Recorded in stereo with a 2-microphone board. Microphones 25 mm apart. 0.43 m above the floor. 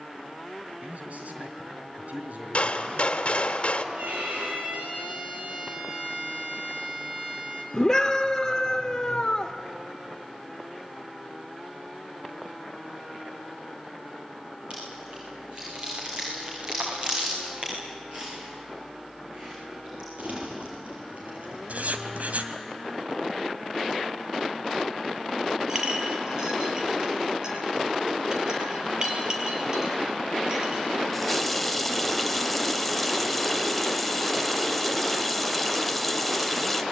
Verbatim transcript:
Wie am supposed to snack aktive Säure dabei. No!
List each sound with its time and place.
0.8 s a man speaking: 70° right (ahead or behind), 3.5 m
2.5 s a gunshot: 50° left (ahead or behind), 2 m
4.0 s a violin: 70° right (ahead or behind), 7.5 m
7.7 s a scream: 20° left (ahead or behind), 1.1 m
14.7 s chewing: 45° right (ahead or behind), 9 m
20.2 s crumpling: 60° right (ahead or behind), 9 m
21.7 s writing: 70° right (ahead or behind), 1.8 m
25.7 s a clink: 30° right (ahead or behind), 5 m
31.1 s a running tap: centre (ahead or behind), 1.3 m